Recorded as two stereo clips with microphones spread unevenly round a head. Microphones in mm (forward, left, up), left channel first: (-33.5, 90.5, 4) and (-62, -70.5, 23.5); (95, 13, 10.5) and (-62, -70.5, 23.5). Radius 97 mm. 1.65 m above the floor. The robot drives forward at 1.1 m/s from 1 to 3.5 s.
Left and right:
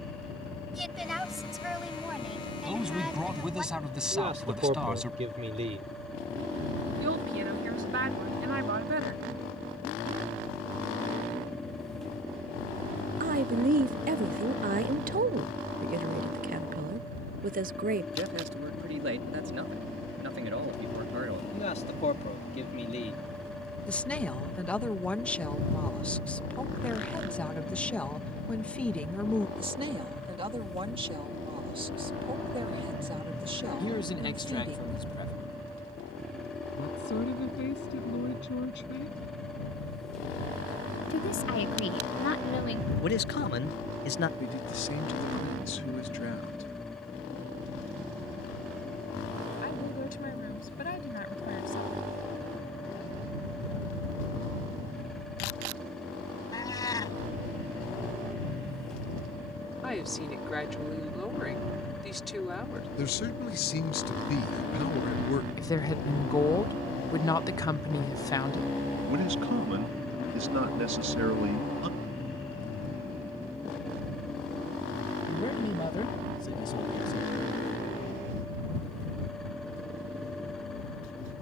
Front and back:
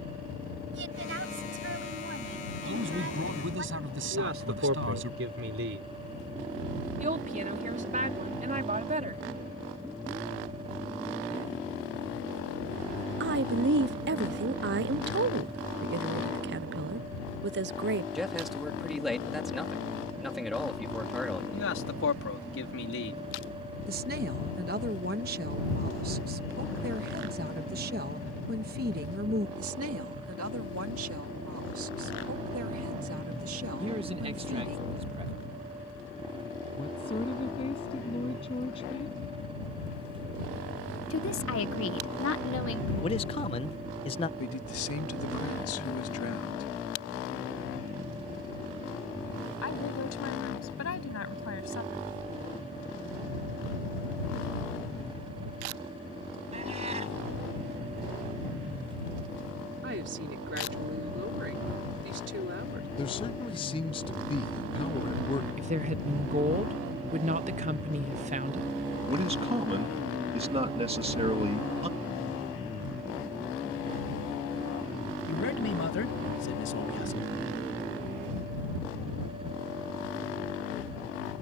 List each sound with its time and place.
0.7 s a woman speaking: 170° left; by 3.6 s 175° left
2.6 s a man speaking: 175° left
4.1 s a man speaking: 145° right
7.0 s a woman speaking: 105° right
13.2 s a woman speaking: 130° right
18.1 s a man speaking: 65° right
21.5 s a man speaking: 20° left
23.9 s a woman speaking: 165° left
29.6 s a woman speaking: 160° right
33.8 s a man speaking: 145° left
36.7 s a woman speaking: 95° left
41.1 s a woman speaking: 50° left
43.0 s a man speaking: 90° left
44.4 s a man speaking: 45° left
49.6 s a woman speaking: 25° left
56.5 s a cat meowing: 150° left
59.8 s a woman speaking: 170° left
63.0 s a man speaking: 90° left
65.6 s a woman speaking: 150° left
69.1 s a man speaking: 95° right
75.3 s a man speaking: 10° left